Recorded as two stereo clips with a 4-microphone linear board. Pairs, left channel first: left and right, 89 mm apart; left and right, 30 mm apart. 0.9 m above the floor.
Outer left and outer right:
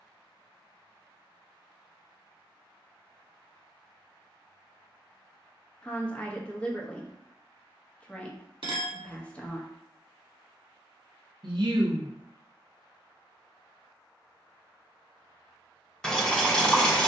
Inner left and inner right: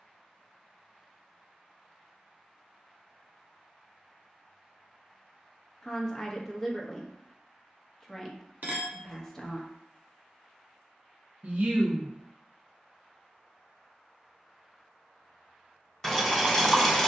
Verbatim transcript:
Hans eyed it deliberately, drank, and passed on. You.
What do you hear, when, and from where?
5.8 s a woman speaking: 15° left (ahead or behind), 0.7 m
8.6 s a clink: 70° right (ahead or behind), 1.0 m
11.4 s a woman speaking: 55° right (ahead or behind), 0.9 m
16.0 s boiling: 10° left (ahead or behind), 0.6 m